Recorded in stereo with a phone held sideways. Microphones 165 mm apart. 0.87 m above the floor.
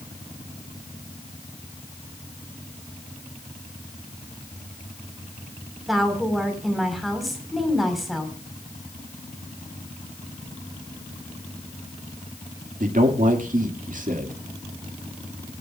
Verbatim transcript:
Thou who art in my house, name thyself. They don't like heat, he said.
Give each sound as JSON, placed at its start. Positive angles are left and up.
{"t": 5.9, "sound": "a woman speaking", "side_deg": 0, "distance_m": 4.5}
{"t": 12.8, "sound": "a man speaking", "side_deg": -50, "distance_m": 1.8}